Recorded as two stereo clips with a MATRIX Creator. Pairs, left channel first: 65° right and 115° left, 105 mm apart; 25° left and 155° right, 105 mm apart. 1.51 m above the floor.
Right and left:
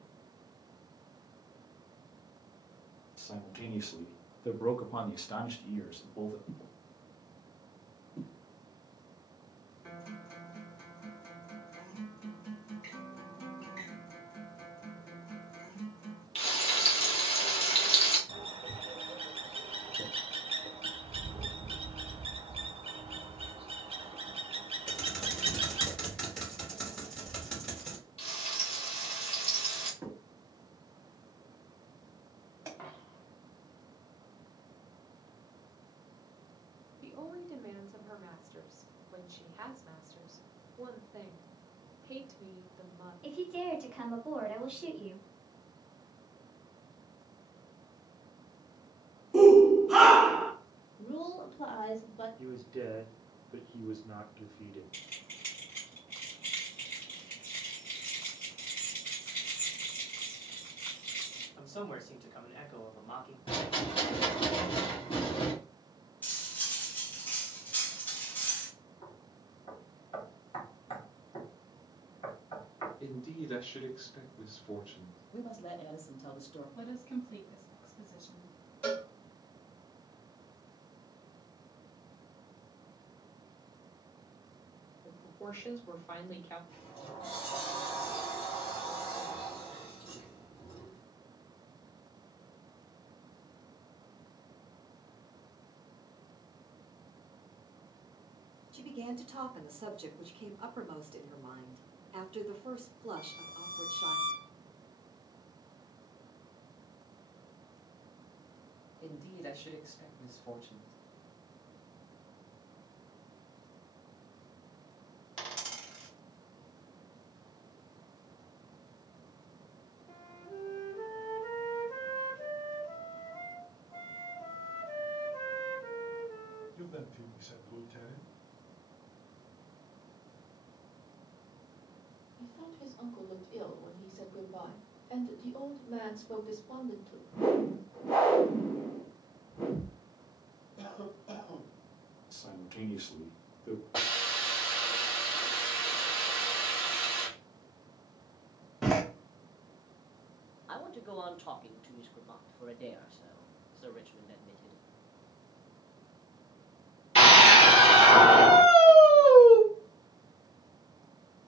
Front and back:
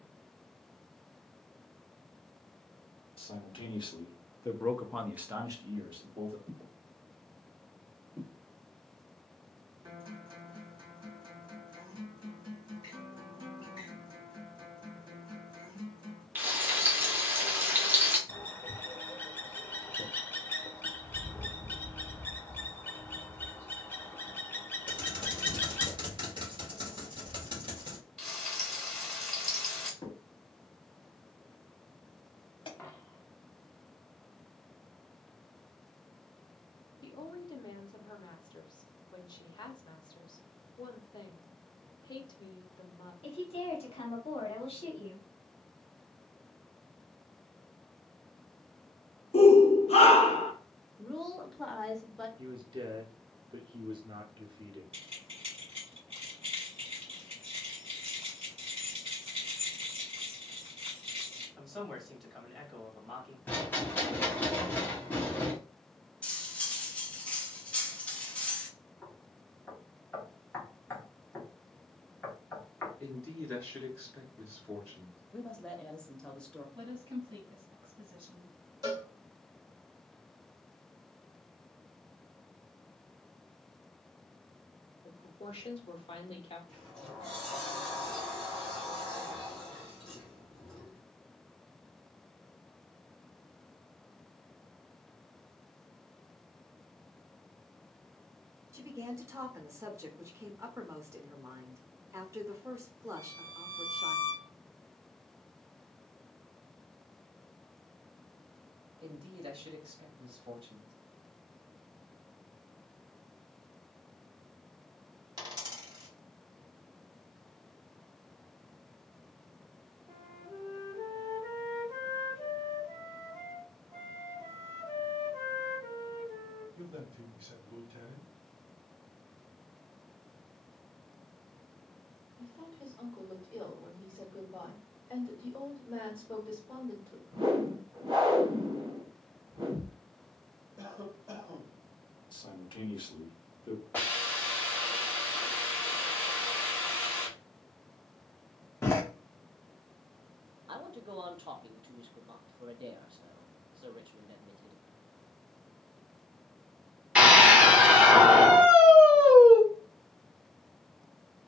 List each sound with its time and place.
3.2 s a man speaking: straight ahead, 1.2 m; by 6.4 s 140° right, 1.0 m
6.5 s footsteps: 120° right, 2 m; by 8.3 s 145° left, 1.4 m
9.8 s a guitar: 125° right, 1.9 m
16.4 s frying: 85° right, 0.8 m
18.3 s a bird: 95° left, 0.5 m
24.9 s typing on a keyboard: 150° right, 1.1 m
28.2 s frying: 60° right, 1.7 m
30.0 s a crack: 55° left, 0.8 m
32.8 s a dropped coin: 15° right, 0.9 m
37.0 s a woman speaking: 60° left, 0.6 m
43.2 s a woman speaking: 30° left, 1.0 m
49.3 s a shout: 25° left, 0.6 m
51.0 s a woman speaking: 65° right, 0.7 m
52.4 s a man speaking: 165° left, 0.7 m
54.9 s keys jangling: 135° right, 1.5 m
61.6 s a man speaking: 65° right, 1.7 m
63.5 s a rattle: 45° right, 0.9 m
66.2 s cutlery clinking: 35° right, 0.6 m
69.0 s knocking: 50° right, 1.1 m
73.0 s a man speaking: 60° right, 1.7 m
75.3 s a woman speaking: 60° right, 0.9 m
76.8 s a woman speaking: 130° right, 1.6 m
78.8 s a cowbell: 135° right, 1.7 m
85.0 s a woman speaking: 5° right, 1.1 m
86.7 s a sliding door: 60° right, 1.4 m
98.7 s a woman speaking: 140° left, 0.7 m
103.2 s a violin: 20° right, 1.3 m
109.0 s a man speaking: 130° right, 1.6 m
115.4 s a dropped coin: 140° right, 1.2 m
120.1 s a flute: 110° right, 1.6 m
126.8 s a man speaking: 130° right, 1.5 m
132.4 s a woman speaking: 60° right, 1.6 m
137.3 s a whoosh: 120° right, 1.6 m
140.8 s a cough: 100° right, 1.1 m
142.3 s a man speaking: 20° right, 0.9 m
143.9 s a hiss: 50° right, 1.4 m
148.8 s a door slam: 15° left, 0.8 m
150.7 s a man speaking: 145° right, 0.6 m
157.2 s a scream: 80° right, 1.3 m